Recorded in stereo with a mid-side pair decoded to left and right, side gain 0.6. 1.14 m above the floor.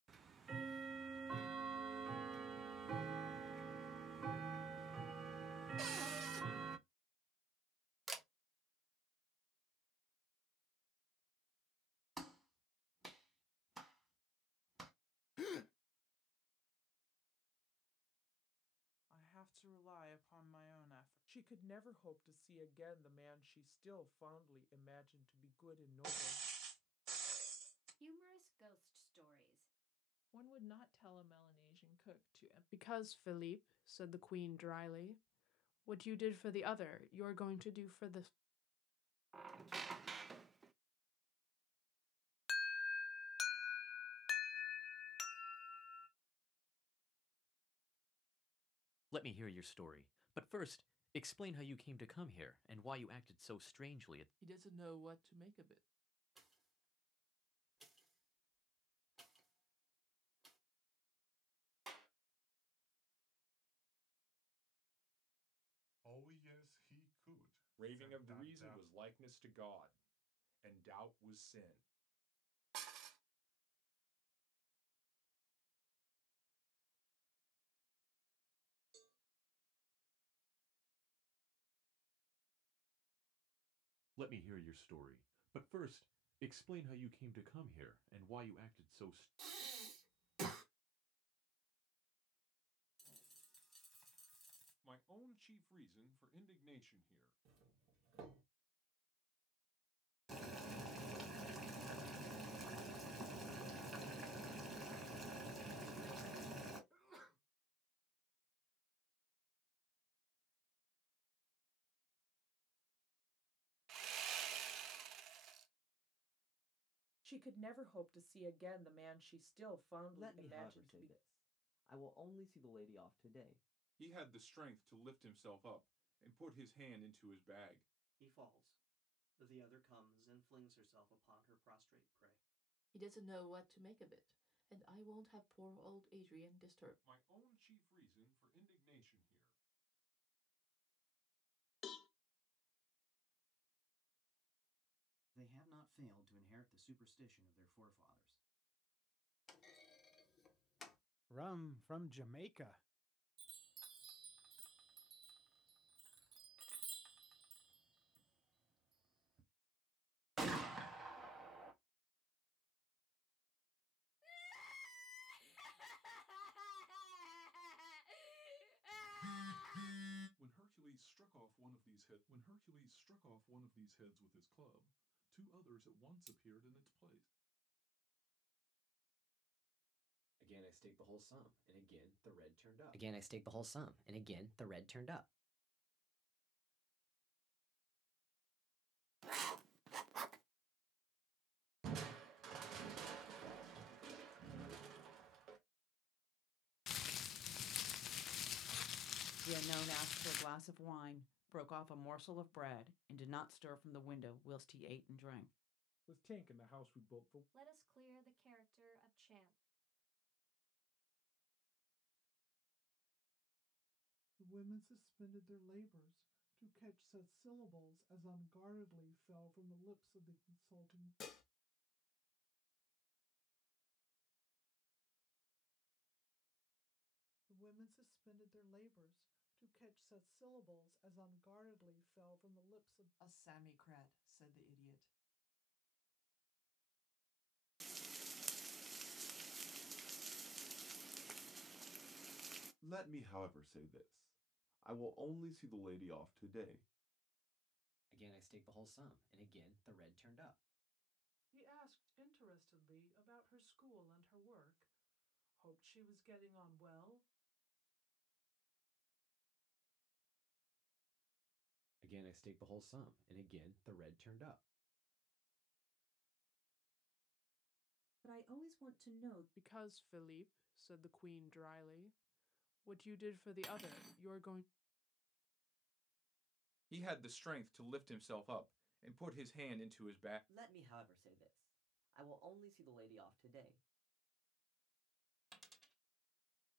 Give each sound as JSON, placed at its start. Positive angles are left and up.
{"t": 0.1, "sound": "ticking", "azimuth_deg": -35, "distance_m": 0.6}
{"t": 5.8, "sound": "a cupboard door", "azimuth_deg": -45, "distance_m": 1.8}
{"t": 8.1, "sound": "a camera shutter", "azimuth_deg": -15, "distance_m": 1.2}
{"t": 12.2, "sound": "a clap", "azimuth_deg": -10, "distance_m": 2.5}
{"t": 15.4, "sound": "a gasp", "azimuth_deg": 35, "distance_m": 0.5}
{"t": 19.1, "sound": "a woman speaking", "azimuth_deg": 35, "distance_m": 1.1}
{"t": 21.3, "sound": "a woman speaking", "azimuth_deg": 30, "distance_m": 0.9}
{"t": 26.0, "sound": "breaking glass", "azimuth_deg": -60, "distance_m": 2.5}
{"t": 28.0, "sound": "a woman speaking", "azimuth_deg": -35, "distance_m": 2.0}
{"t": 30.3, "sound": "a woman speaking", "azimuth_deg": 50, "distance_m": 0.7}
{"t": 32.7, "sound": "a woman speaking", "azimuth_deg": 60, "distance_m": 0.6}
{"t": 39.3, "sound": "a squeak", "azimuth_deg": -25, "distance_m": 0.5}
{"t": 42.5, "sound": "an alarm", "azimuth_deg": 35, "distance_m": 0.7}
{"t": 49.1, "sound": "a man speaking", "azimuth_deg": 20, "distance_m": 0.6}
{"t": 54.4, "sound": "a woman speaking", "azimuth_deg": -30, "distance_m": 1.0}
{"t": 56.4, "sound": "a pop", "azimuth_deg": -15, "distance_m": 1.9}
{"t": 61.9, "sound": "a clap", "azimuth_deg": -20, "distance_m": 3.0}
{"t": 66.0, "sound": "a man speaking", "azimuth_deg": -20, "distance_m": 2.5}
{"t": 67.8, "sound": "a man speaking", "azimuth_deg": -70, "distance_m": 1.1}
{"t": 72.7, "sound": "dishes clattering", "azimuth_deg": -65, "distance_m": 0.7}
{"t": 78.9, "sound": "a cowbell", "azimuth_deg": -55, "distance_m": 2.5}
{"t": 84.2, "sound": "a man speaking", "azimuth_deg": -70, "distance_m": 0.6}
{"t": 89.4, "sound": "breathing", "azimuth_deg": -50, "distance_m": 2.5}
{"t": 93.0, "sound": "a dropped coin", "azimuth_deg": 0, "distance_m": 1.9}
{"t": 94.8, "sound": "a man speaking", "azimuth_deg": -10, "distance_m": 1.4}
{"t": 97.5, "sound": "a doorbell", "azimuth_deg": -70, "distance_m": 2.0}
{"t": 100.3, "sound": "boiling", "azimuth_deg": -20, "distance_m": 3.0}
{"t": 106.9, "sound": "a sneeze", "azimuth_deg": -15, "distance_m": 2.5}
{"t": 113.9, "sound": "sawing", "azimuth_deg": -55, "distance_m": 0.7}
{"t": 117.2, "sound": "a woman speaking", "azimuth_deg": -20, "distance_m": 1.7}
{"t": 120.1, "sound": "a man speaking", "azimuth_deg": 25, "distance_m": 0.9}
{"t": 124.0, "sound": "a man speaking", "azimuth_deg": -35, "distance_m": 2.0}
{"t": 128.2, "sound": "a man speaking", "azimuth_deg": -60, "distance_m": 2.0}
{"t": 132.9, "sound": "a woman speaking", "azimuth_deg": -10, "distance_m": 1.8}
{"t": 137.0, "sound": "a man speaking", "azimuth_deg": -65, "distance_m": 2.5}
{"t": 141.8, "sound": "a cowbell", "azimuth_deg": 40, "distance_m": 0.9}
{"t": 145.3, "sound": "a man speaking", "azimuth_deg": -20, "distance_m": 3.0}
{"t": 149.5, "sound": "a clunk", "azimuth_deg": 25, "distance_m": 1.2}
{"t": 151.3, "sound": "a man speaking", "azimuth_deg": 0, "distance_m": 0.6}
{"t": 153.4, "sound": "a chime", "azimuth_deg": -45, "distance_m": 1.1}
{"t": 160.4, "sound": "a gunshot", "azimuth_deg": -25, "distance_m": 1.6}
{"t": 164.2, "sound": "crying", "azimuth_deg": 20, "distance_m": 1.3}
{"t": 168.9, "sound": "a phone buzzing", "azimuth_deg": -10, "distance_m": 2.5}
{"t": 170.4, "sound": "a man speaking", "azimuth_deg": -15, "distance_m": 1.6}
{"t": 172.3, "sound": "a man speaking", "azimuth_deg": -30, "distance_m": 1.1}
{"t": 176.3, "sound": "cutlery clinking", "azimuth_deg": -35, "distance_m": 0.8}
{"t": 180.4, "sound": "a man speaking", "azimuth_deg": -65, "distance_m": 1.9}
{"t": 182.9, "sound": "a man speaking", "azimuth_deg": -20, "distance_m": 0.9}
{"t": 189.2, "sound": "writing", "azimuth_deg": -45, "distance_m": 0.7}
{"t": 191.8, "sound": "crushing", "azimuth_deg": -55, "distance_m": 1.1}
{"t": 196.9, "sound": "crumpling", "azimuth_deg": 50, "distance_m": 0.5}
{"t": 199.4, "sound": "a woman speaking", "azimuth_deg": 65, "distance_m": 0.7}
{"t": 206.1, "sound": "a man speaking", "azimuth_deg": 35, "distance_m": 0.9}
{"t": 207.5, "sound": "a woman speaking", "azimuth_deg": -40, "distance_m": 1.8}
{"t": 214.4, "sound": "a woman speaking", "azimuth_deg": -30, "distance_m": 1.4}
{"t": 221.2, "sound": "dishes clattering", "azimuth_deg": 45, "distance_m": 1.0}
{"t": 227.5, "sound": "a woman speaking", "azimuth_deg": 10, "distance_m": 1.5}
{"t": 233.2, "sound": "a woman speaking", "azimuth_deg": 65, "distance_m": 1.5}
{"t": 237.8, "sound": "frying", "azimuth_deg": -20, "distance_m": 0.6}
{"t": 242.8, "sound": "a man speaking", "azimuth_deg": -5, "distance_m": 1.3}
{"t": 248.1, "sound": "a man speaking", "azimuth_deg": -15, "distance_m": 2.0}
{"t": 251.5, "sound": "a woman speaking", "azimuth_deg": -60, "distance_m": 2.5}
{"t": 262.0, "sound": "a man speaking", "azimuth_deg": -50, "distance_m": 0.7}
{"t": 268.2, "sound": "a woman speaking", "azimuth_deg": -30, "distance_m": 2.0}
{"t": 269.6, "sound": "a woman speaking", "azimuth_deg": 15, "distance_m": 0.6}
{"t": 273.6, "sound": "cutlery clinking", "azimuth_deg": -15, "distance_m": 0.6}
{"t": 276.9, "sound": "a man speaking", "azimuth_deg": -15, "distance_m": 1.2}
{"t": 280.5, "sound": "a man speaking", "azimuth_deg": -70, "distance_m": 1.7}
{"t": 285.5, "sound": "a dropped coin", "azimuth_deg": -20, "distance_m": 2.5}